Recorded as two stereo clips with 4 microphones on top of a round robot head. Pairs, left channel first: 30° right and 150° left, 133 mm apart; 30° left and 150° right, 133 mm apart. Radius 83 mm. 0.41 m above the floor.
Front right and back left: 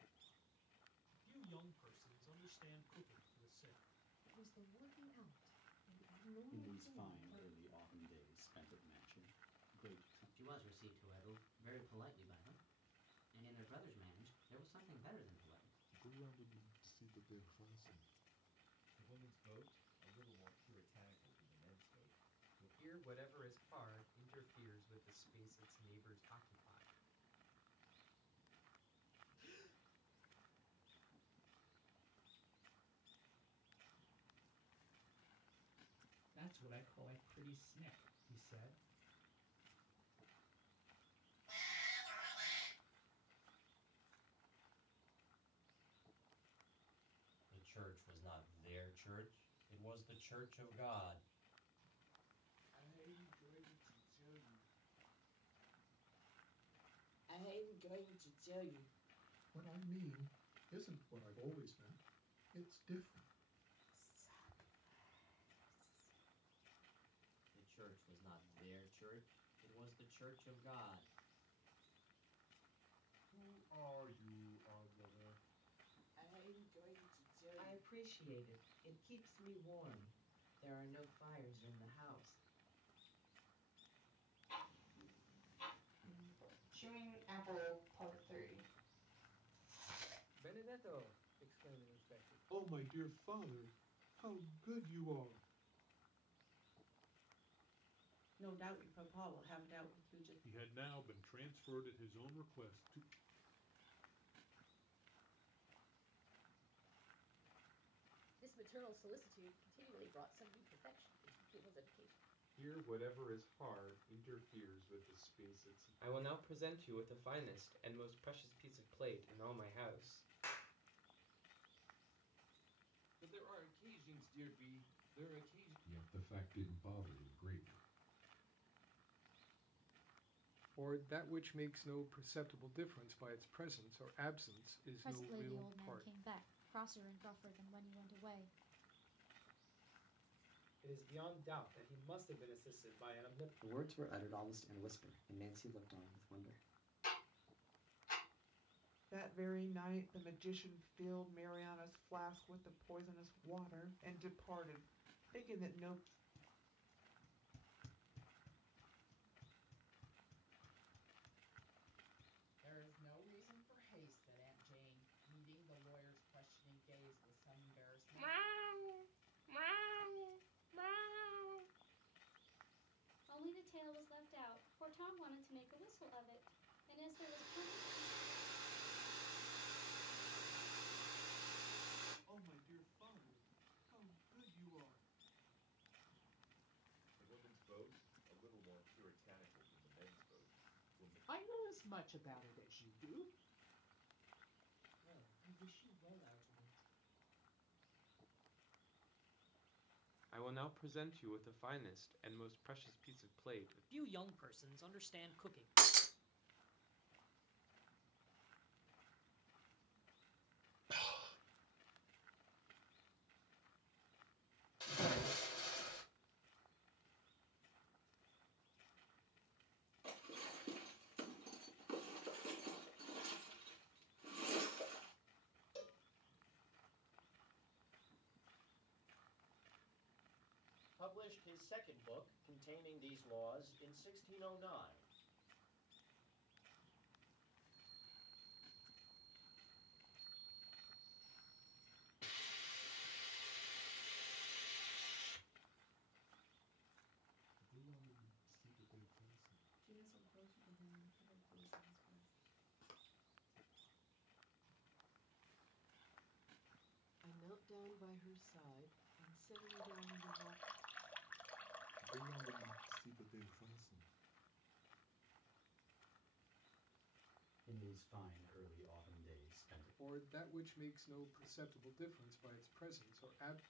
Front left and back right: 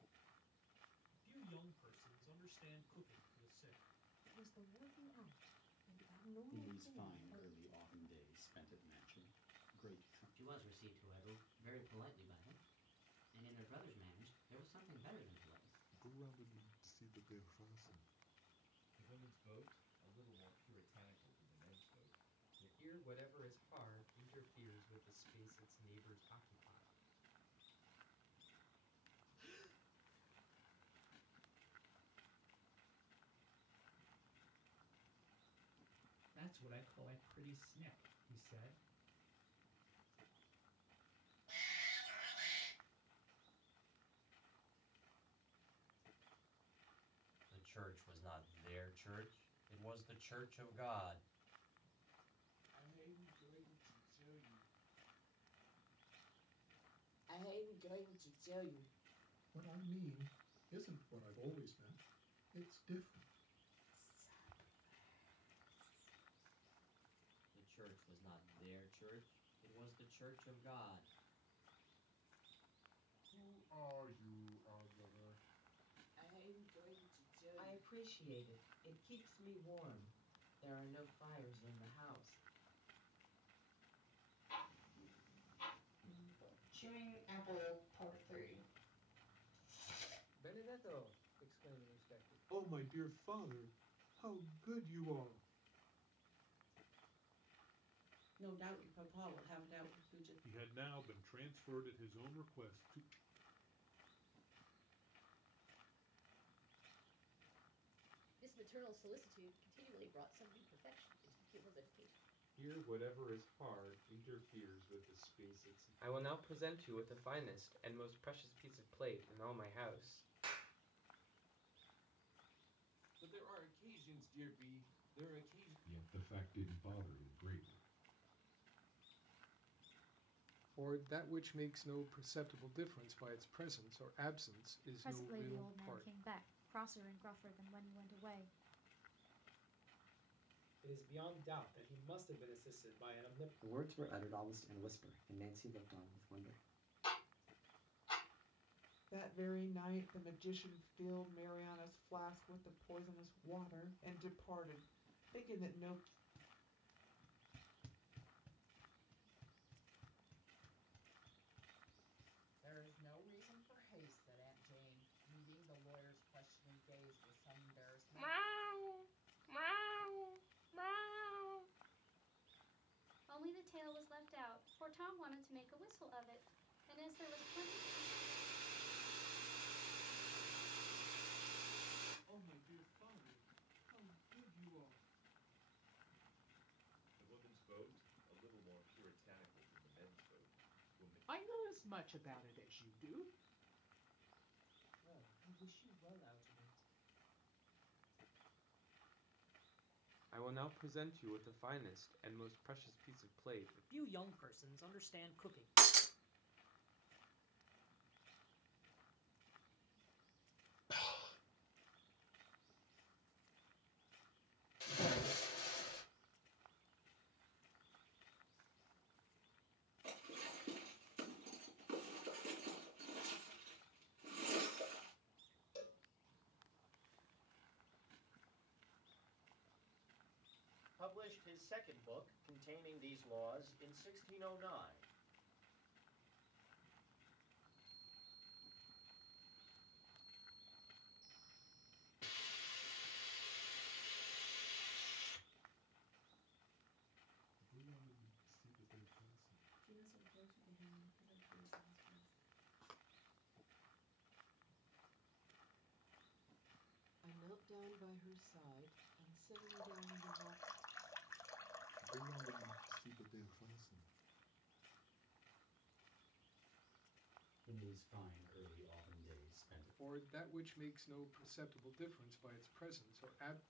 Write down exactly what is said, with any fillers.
Few young persons understand cooking, you'll say. It was the working out, the abnormal He leads fine, early autumn days spent at Matcham. Great company. She was received, however, very politely by them, and in their brother's manners there was something better than politeness. Go round the room to see that they are fastened. The woman's vote, a little more puritanical than the men's vote. Yet here whatever is hard interferes with the space its neighbors occupy. That's what I call a pretty snip, he said. The church was not their church. It was the church of God. I hated going to tell you. I hated going to tell you. What I mean isn't what I've always meant. It's different. The church was not their church. It was the church of God. Who are you, our brother? I hated going to tell you. I appreciate it. It keeps me warm. There are no fires in the house. Chewing apple, part three. Benedetto, exclaimed the inspector. Oh, my dear father, how good you are. No doubt your papa will have it out with Lucia. He had now been transferred at his own request to... This maternal solicitude continually brought some imperfection into the pupil's education. Here whatever is hard interferes with the space it's... I will now present you with the finest and most precious piece of plate in all my house. But there are occasions, dear B, there are occasions... Yet the fact didn't bother him greatly. Or that which makes no perceptible difference by its presence or absence is Presently no real part. Presently the old man came back, crosser and gruffer than when he went away. It is beyond doubt that he must have been assisted by an omnipotent... The words were uttered almost in a whisper, and Nancy looked on with wonder. That very night the magician filled Mariana's flask with the poisonous water and departed, thinking that no... There is no reason for haste, said Aunt Jane, meeting the lawyer's questioning gaze with some embarrassment. Meow, meow, meow. Only the tail was left out, for Tom wanted to make a whistle of it, and as there was plenty... Oh, my dear father, how good you are. The woman's vote, a little more puritanical than the men's vote. Woman... I know as much about it as you do. Well, I wish you well out of it. I will now present you with the finest and most precious piece of plate. Few young persons understand cooking. Published his second book containing these laws in sixteen oh nine. Go round the room to see that they are fastened. She nestled closer to him and put her face on his breast. I knelt down by her side and setting down the rock. Go round the room to see that they are fastened. In these fine early autumn days spent... Or that which makes no perceptible difference by its presence or absence.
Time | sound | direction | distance
1.2 | a man speaking | 25° left | 3.5 m
4.2 | a woman speaking | 25° right | 2 m
6.5 | a man speaking | 10° left | 2 m
10.4 | a man speaking | 170° right | 4 m
15.9 | a man speaking | 15° right | 0.9 m
19.0 | a man speaking | 170° right | 4.5 m
22.8 | a man speaking | 35° left | 3 m
29.4 | a gasp | 50° right | 1.9 m
36.3 | a man speaking | 170° right | 4 m
41.5 | a shout | 140° right | 5 m
47.5 | a man speaking | 50° right | 2.5 m
52.7 | a man speaking | 130° right | 5.5 m
57.3 | a man speaking | 15° right | 1.9 m
59.5 | a man speaking | 130° right | 3.5 m
63.9 | whispering | 30° left | 3 m
67.5 | a man speaking | straight ahead | 3.5 m
73.3 | a man speaking | 5° right | 2.5 m
76.2 | a man speaking | 145° right | 3 m
77.6 | a woman speaking | 5° right | 4 m
84.5 | ticking | 5° left | 3.5 m
86.0 | chewing | 70° left | 1.4 m
90.4 | a man speaking | 80° left | 1.5 m
92.5 | a man speaking | 175° left | 1.7 m
98.4 | a woman speaking | 110° right | 3 m
100.4 | a man speaking | 90° right | 1.0 m
103.1 | a finger snap | 5° left | 4.5 m
108.4 | a woman speaking | 140° right | 1.9 m
112.6 | a man speaking | 130° right | 2.5 m
116.0 | a man speaking | 145° left | 1.3 m
120.4 | a clap | 100° right | 1.3 m
123.2 | a man speaking | 175° right | 1.7 m
125.8 | a man speaking | 5° left | 4.5 m
130.8 | a man speaking | 150° right | 0.9 m
135.0 | a woman speaking | 155° left | 0.9 m
140.8 | a man speaking | 135° right | 2.5 m
143.6 | a man speaking | 110° right | 1.3 m
147.0 | ticking | 20° right | 1.9 m
149.1 | a woman speaking | 70° left | 1.5 m
156.1 | tape being pulled | 65° right | 1.2 m
162.6 | a woman speaking | 30° right | 3 m
168.2 | a cat meowing | 120° left | 0.5 m
173.3 | a woman speaking | 65° right | 2 m
177.1 | a hair dryer | 155° right | 3 m
182.3 | a man speaking | 135° right | 5.5 m
187.2 | a man speaking | 150° right | 5 m
191.3 | a woman speaking | 70° right | 1.0 m
195.0 | a woman speaking | 25° right | 3 m
200.3 | a man speaking | 115° right | 0.9 m
203.9 | a man speaking | 45° left | 0.8 m
205.8 | breaking glass | 175° left | 1.0 m
210.9 | breathing | 90° left | 1.0 m
214.8 | a splash | 25° left | 4 m
220.0 | dishes clattering | 165° right | 5.5 m
225.8 | a cowbell | 15° left | 4.5 m
231.0 | a man speaking | 85° right | 2.5 m
237.6 | a chime | 160° right | 2.5 m
242.2 | a hiss | straight ahead | 3.5 m
247.6 | a man speaking | 165° right | 5 m
249.8 | a woman speaking | 145° right | 5.5 m
251.7 | footsteps | 10° left | 1.1 m
257.2 | a woman speaking | 110° right | 1.4 m
259.6 | a running tap | 25° left | 0.5 m
262.0 | a man speaking | 20° left | 1.1 m
267.7 | a man speaking | 130° right | 4.5 m
270.0 | a man speaking | 45° right | 1.5 m